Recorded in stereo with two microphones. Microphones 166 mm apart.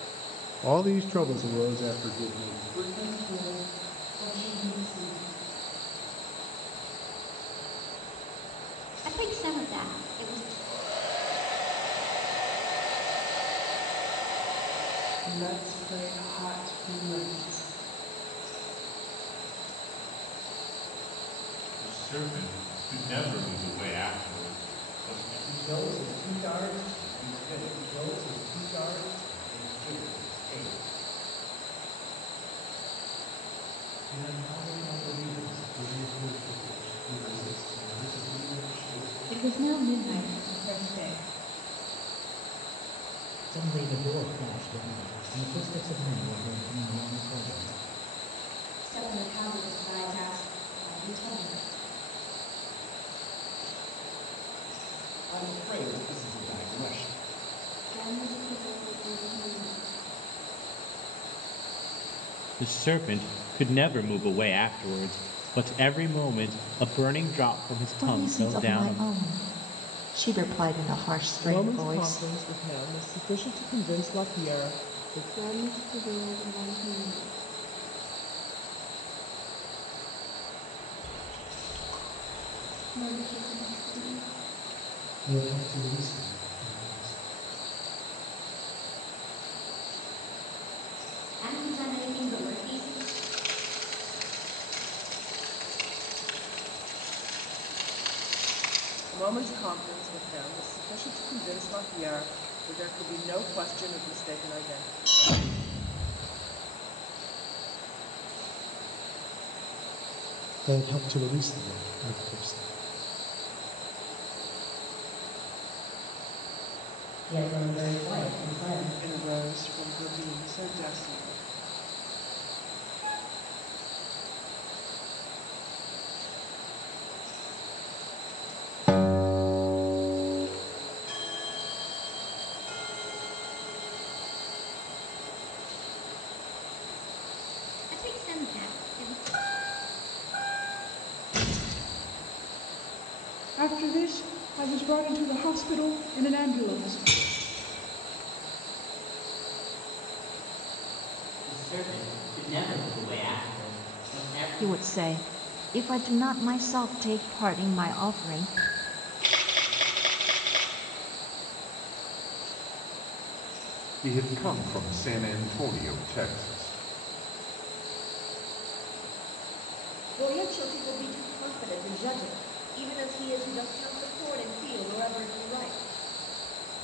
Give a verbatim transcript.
All these troubles arose after he had made three nights' rest, partially asleep. I think some of that, it was... Let's play hot roulette. The serpent could never be the way afterward. But he goes with two darts, and he's good. He goes with two darts, and he's good. Eight. And all the non-believers gave worshippers who resist invisibly negotiate. It was now midnight of the first day. Suddenly the door crashed open, and the footsteps of men were heard coming along the corridor. Stefan recounted his eyes asked, why do you tell me this? I'm afraid that this is a digression. Then the people will come. The serpent could never move away afterwards, but every moment a burning drop from his tongue fell down. Of my own, she replied in a harsh, strained voice. Conference with him was sufficient to convince Lapierre that friends to those in one community. Where did you come next, Steve? We'll have to listen. Haven't you done anything but work easy? A moment's conference with him was sufficient to convince Lapierre that there could be no question of mistaken identity. I'll help to release the boy. I've fixed it. He had grown very quiet and silent. It arose from her being so desolate. I think some of that, it was... After this, I was brought into the hospital in an ambulance. The serpent could never move away afterward, but every... He would say, if I do not myself take part in my offering... He had come from San Antonio, Texas. Well, yet shall people be too confident in judging, even as he is who doth count the corn in field or ever do right.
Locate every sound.
0.6 s a man speaking: 10° left (ahead or behind), 0.5 m; by 2.8 s 35° right (ahead or behind), 1.9 m
2.9 s a woman speaking: 35° right (ahead or behind), 8.5 m
9.1 s a woman speaking: 30° right (ahead or behind), 2.5 m
10.5 s a hair dryer: 30° right (ahead or behind), 6 m
15.2 s a woman speaking: 10° right (ahead or behind), 4.5 m
21.8 s a man speaking: 5° left (ahead or behind), 7.5 m
25.5 s a man speaking: 30° left (ahead or behind), 6 m
27.7 s a man speaking: 35° left (ahead or behind), 4 m
34.1 s a man speaking: 10° left (ahead or behind), 6.5 m
39.3 s a woman speaking: 60° right (ahead or behind), 1.9 m
43.5 s a man speaking: 55° right (ahead or behind), 2.5 m
48.8 s a woman speaking: 55° left (ahead or behind), 4 m
55.3 s a man speaking: 65° left (ahead or behind), 2.5 m
57.9 s a woman speaking: 20° right (ahead or behind), 7.5 m
62.6 s a man speaking: 60° left (ahead or behind), 0.6 m
68.0 s a woman speaking: 25° right (ahead or behind), 1.1 m
71.4 s a woman speaking: 50° left (ahead or behind), 0.6 m
75.4 s a woman speaking: 50° right (ahead or behind), 1.5 m
81.0 s chewing: 50° left (ahead or behind), 3.5 m
83.0 s a woman speaking: 25° left (ahead or behind), 2.5 m
85.3 s a man speaking: 55° left (ahead or behind), 5.5 m
91.4 s a woman speaking: 20° right (ahead or behind), 10 m
93.0 s a crack: 70° right (ahead or behind), 2.0 m
99.1 s a woman speaking: 15° right (ahead or behind), 1.4 m
105.1 s a thud: 35° left (ahead or behind), 1.0 m
110.7 s a man speaking: 35° right (ahead or behind), 0.8 m
117.2 s a woman speaking: 15° left (ahead or behind), 5 m
119.0 s a woman speaking: 50° right (ahead or behind), 1.6 m
123.0 s a flute: 40° right (ahead or behind), 1.1 m
128.9 s a guitar: 10° right (ahead or behind), 1.3 m
131.1 s a bell: 10° right (ahead or behind), 5.5 m
137.9 s a woman speaking: 70° left (ahead or behind), 1.4 m
139.2 s a chime: 70° right (ahead or behind), 2.5 m
141.3 s tearing paper: 55° right (ahead or behind), 1.5 m
143.6 s a woman speaking: 70° left (ahead or behind), 1.4 m
147.1 s breaking glass: 40° right (ahead or behind), 2.5 m
151.5 s a man speaking: 30° left (ahead or behind), 9 m
154.6 s a woman speaking: 15° right (ahead or behind), 0.7 m
158.6 s a camera shutter: 55° right (ahead or behind), 1.7 m
164.0 s a man speaking: 15° left (ahead or behind), 2 m
170.2 s a woman speaking: 55° left (ahead or behind), 1.7 m